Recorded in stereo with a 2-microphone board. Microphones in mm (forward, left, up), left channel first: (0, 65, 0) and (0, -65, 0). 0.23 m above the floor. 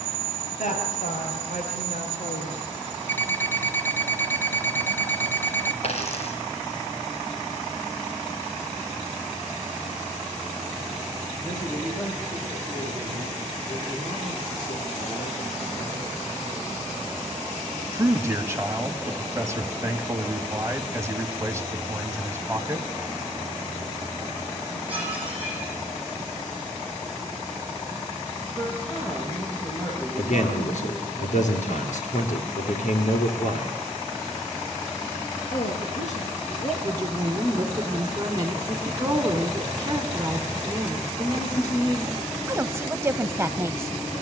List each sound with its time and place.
0.6 s a woman speaking: 75° left (ahead or behind), 5.5 m; by 2.6 s 70° left (ahead or behind), 4.5 m
3.1 s an alarm clock: 15° left (ahead or behind), 1.7 m
5.8 s a dropped coin: 50° left (ahead or behind), 3.5 m
11.4 s a man speaking: 25° left (ahead or behind), 9.5 m
17.9 s a man speaking: 20° right (ahead or behind), 1.7 m
24.9 s dishes clattering: 10° right (ahead or behind), 8.5 m
28.6 s a woman speaking: 5° left (ahead or behind), 7 m
30.2 s a man speaking: 75° left (ahead or behind), 4 m
35.5 s a woman speaking: 65° left (ahead or behind), 6.5 m
36.8 s a woman speaking: 25° right (ahead or behind), 3 m
42.5 s a woman speaking: 20° right (ahead or behind), 1.0 m